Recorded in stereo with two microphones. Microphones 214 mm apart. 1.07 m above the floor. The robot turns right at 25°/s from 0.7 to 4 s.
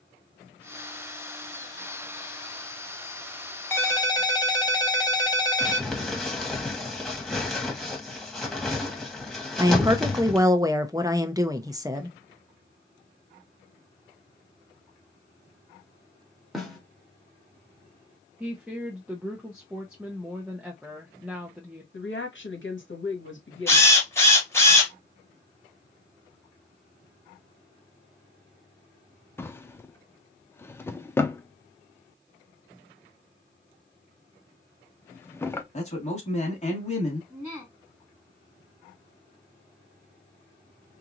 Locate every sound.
3.7 s a ringtone: 10° left (ahead or behind), 1.0 m; by 5.9 s 15° left (ahead or behind), 1.0 m
5.6 s crumpling: 5° left (ahead or behind), 1.4 m
9.6 s a woman speaking: 15° right (ahead or behind), 0.7 m
16.5 s a snare drum: centre (ahead or behind), 1.4 m
18.4 s a woman speaking: 5° right (ahead or behind), 0.7 m
21.9 s a woman speaking: 65° left (ahead or behind), 1.5 m
23.7 s a drill: 10° left (ahead or behind), 2 m
29.4 s a drawer: 10° left (ahead or behind), 0.6 m
35.7 s a man speaking: 30° left (ahead or behind), 2 m
37.3 s a woman speaking: 5° right (ahead or behind), 2.5 m